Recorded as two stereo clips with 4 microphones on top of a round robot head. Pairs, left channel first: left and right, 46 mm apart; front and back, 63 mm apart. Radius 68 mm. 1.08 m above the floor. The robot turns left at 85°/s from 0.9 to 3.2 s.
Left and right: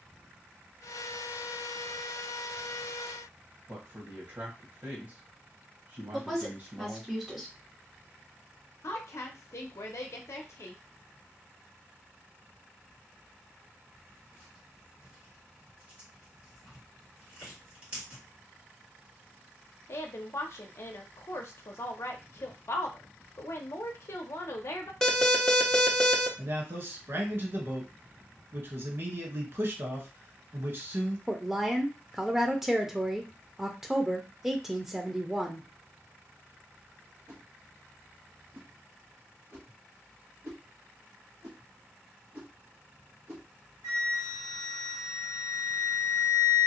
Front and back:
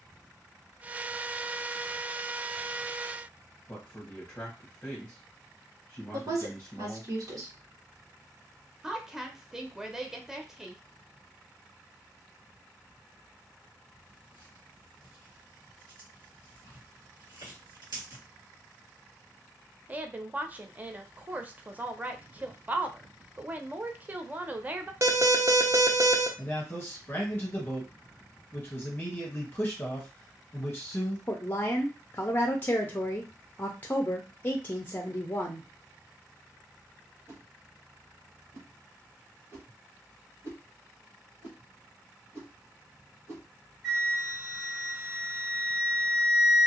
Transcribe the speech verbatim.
But for the attractive face, she What must be was it, pretty Master small. Eustace? I can't think where they get their teeth. They had been watchin', and of course 'twas all right to kill father, but when Mort killed one o' their bu And Athos sprang into the boat, which was immediately pushed off, and which soon Fort Lyon, Colorado Territory, October, eighteen seventy-one.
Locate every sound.
3.7 s a man speaking: 60° right, 1.1 m
6.1 s a woman speaking: 170° right, 1.5 m
8.8 s a woman speaking: 100° left, 0.6 m
14.0 s tearing paper: 155° right, 1.8 m
19.9 s a woman speaking: 115° left, 0.6 m
25.0 s an alarm: 165° left, 0.8 m
26.4 s a man speaking: 60° right, 1.5 m
31.3 s a woman speaking: 20° right, 0.6 m
37.3 s a whoosh: 135° right, 1.2 m
43.8 s a flute: 90° right, 1.3 m